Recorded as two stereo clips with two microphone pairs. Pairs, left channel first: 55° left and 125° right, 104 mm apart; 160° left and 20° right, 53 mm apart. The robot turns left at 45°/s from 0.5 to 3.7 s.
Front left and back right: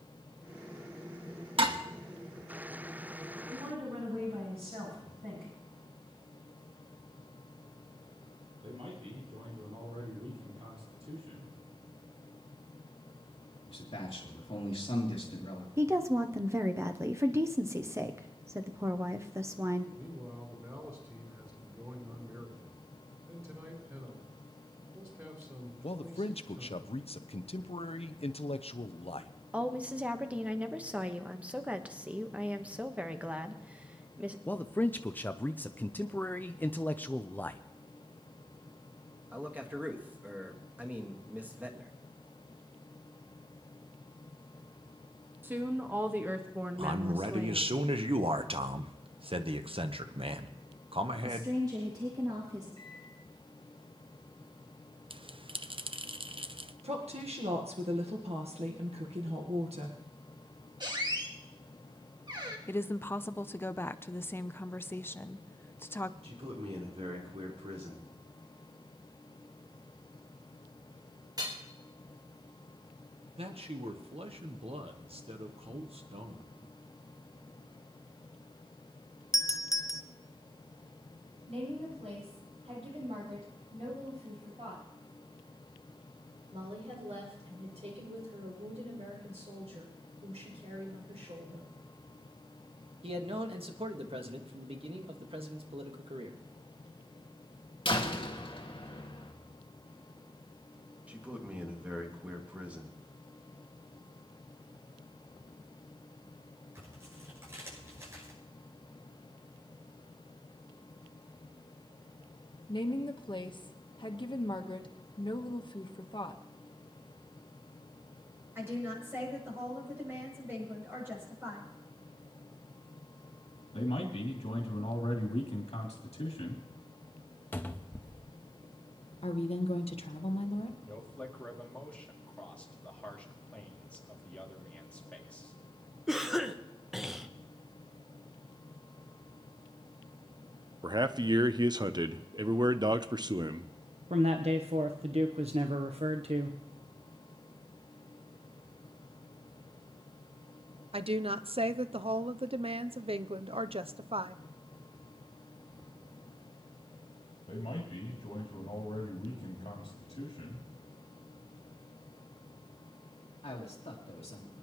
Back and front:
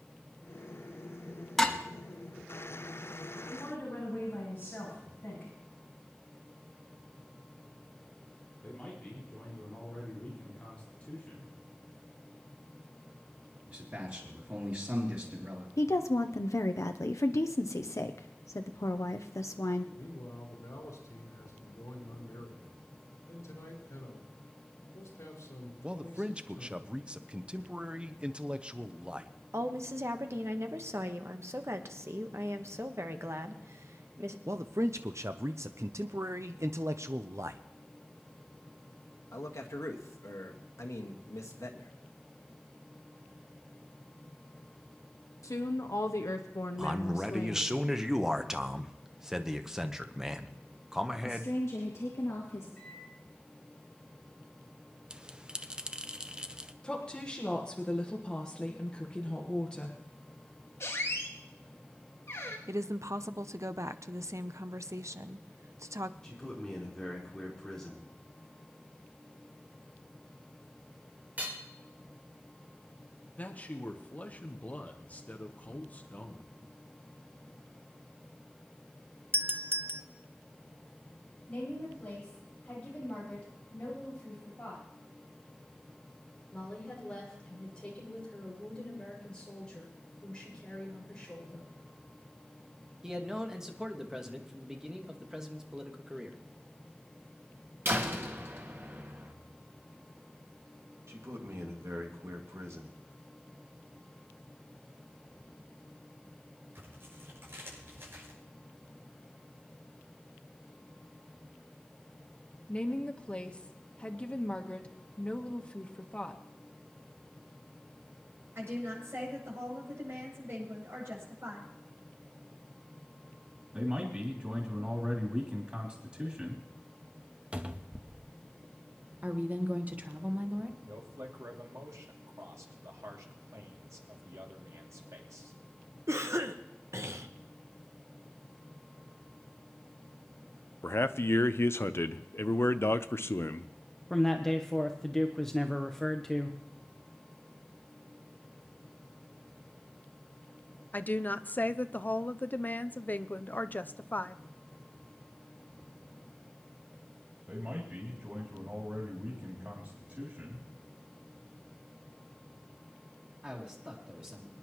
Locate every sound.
1.6 s dishes clattering: 120° right, 1.2 m; by 1.8 s 125° right, 1.2 m
3.5 s a woman speaking: 135° right, 9 m; by 5.5 s 145° right, 9 m
8.6 s a man speaking: 135° right, 5 m
13.7 s a man speaking: 25° left, 3 m
15.8 s a woman speaking: 170° left, 0.7 m
19.9 s a man speaking: 175° left, 4 m
25.8 s a man speaking: 50° left, 0.7 m
29.5 s a woman speaking: 45° right, 1.1 m
34.5 s a man speaking: 15° right, 0.5 m
39.3 s a man speaking: 160° left, 1.7 m
45.4 s a woman speaking: 165° left, 0.9 m
46.8 s a man speaking: 105° right, 0.9 m
51.2 s a woman speaking: 175° right, 2.5 m
52.8 s a microwave: 135° right, 7 m
55.1 s a bell: 95° right, 0.6 m
56.8 s a woman speaking: 130° right, 1.3 m
60.8 s a squeak: 170° right, 1.8 m
62.7 s a woman speaking: 10° right, 0.6 m
66.2 s a man speaking: 120° right, 4 m
71.4 s hammering: 75° right, 3.5 m
73.4 s a man speaking: 145° right, 1.0 m
79.3 s a doorbell: 10° left, 0.6 m
81.5 s a woman speaking: 140° right, 9.5 m
86.5 s a woman speaking: 130° right, 6 m
93.0 s a man speaking: 100° right, 1.7 m
97.8 s a door slam: 20° left, 1.8 m
101.1 s a man speaking: 50° right, 2 m
106.8 s tearing paper: 60° right, 6.5 m
112.7 s a woman speaking: 95° left, 1.2 m
118.5 s a woman speaking: 55° right, 7.5 m
123.7 s a man speaking: 45° left, 2.5 m
127.5 s a cupboard door: 15° left, 0.8 m
129.2 s a woman speaking: 40° left, 1.2 m
130.8 s a man speaking: 20° right, 2.5 m
136.1 s a cough: 35° right, 0.9 m
140.8 s a man speaking: 175° right, 0.6 m
144.1 s a man speaking: 120° right, 0.8 m
150.9 s a woman speaking: 150° right, 0.5 m
157.5 s a man speaking: 35° left, 3 m
163.4 s a man speaking: 40° left, 1.9 m